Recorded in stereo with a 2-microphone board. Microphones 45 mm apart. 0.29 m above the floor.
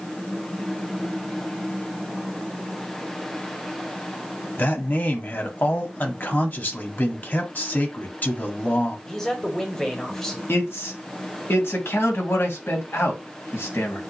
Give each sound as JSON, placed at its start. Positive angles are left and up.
{"t": 4.6, "sound": "a man speaking", "side_deg": 40, "distance_m": 1.5}
{"t": 9.1, "sound": "a man speaking", "side_deg": 10, "distance_m": 1.6}
{"t": 10.5, "sound": "a man speaking", "side_deg": 55, "distance_m": 1.9}